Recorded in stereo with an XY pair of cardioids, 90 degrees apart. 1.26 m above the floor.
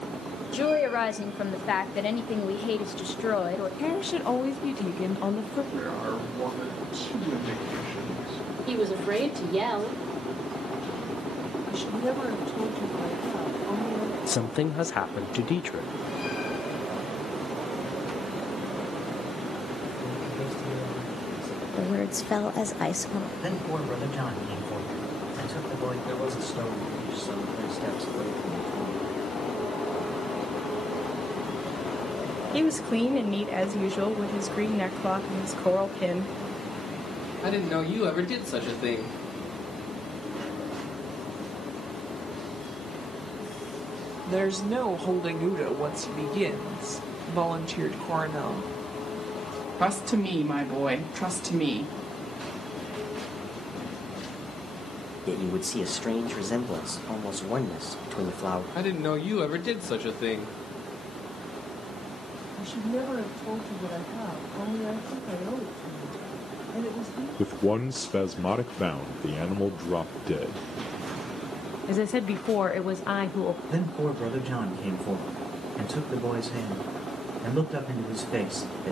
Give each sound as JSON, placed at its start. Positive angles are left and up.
{"t": 0.5, "sound": "a woman speaking", "azimuth_deg": 60, "distance_m": 1.2}
{"t": 3.8, "sound": "a woman speaking", "azimuth_deg": 40, "distance_m": 0.9}
{"t": 5.7, "sound": "a man speaking", "azimuth_deg": -45, "distance_m": 2.5}
{"t": 8.7, "sound": "a woman speaking", "azimuth_deg": -30, "distance_m": 5.0}
{"t": 11.7, "sound": "a woman speaking", "azimuth_deg": -5, "distance_m": 3.0}
{"t": 14.3, "sound": "a woman speaking", "azimuth_deg": 65, "distance_m": 0.5}
{"t": 20.0, "sound": "a man speaking", "azimuth_deg": 45, "distance_m": 5.0}
{"t": 21.8, "sound": "a woman speaking", "azimuth_deg": 35, "distance_m": 0.7}
{"t": 23.4, "sound": "a man speaking", "azimuth_deg": 15, "distance_m": 8.0}
{"t": 26.1, "sound": "a man speaking", "azimuth_deg": 15, "distance_m": 7.5}
{"t": 32.5, "sound": "a woman speaking", "azimuth_deg": 5, "distance_m": 1.2}
{"t": 37.4, "sound": "a man speaking", "azimuth_deg": 60, "distance_m": 2.5}
{"t": 44.3, "sound": "a woman speaking", "azimuth_deg": -35, "distance_m": 1.5}
{"t": 49.8, "sound": "a woman speaking", "azimuth_deg": -25, "distance_m": 2.5}
{"t": 55.3, "sound": "a man speaking", "azimuth_deg": 35, "distance_m": 1.5}
{"t": 58.8, "sound": "a man speaking", "azimuth_deg": 65, "distance_m": 1.2}
{"t": 62.6, "sound": "a woman speaking", "azimuth_deg": 15, "distance_m": 5.5}
{"t": 67.4, "sound": "a man speaking", "azimuth_deg": 20, "distance_m": 0.5}
{"t": 71.9, "sound": "a woman speaking", "azimuth_deg": 55, "distance_m": 0.6}
{"t": 73.7, "sound": "a man speaking", "azimuth_deg": -25, "distance_m": 5.0}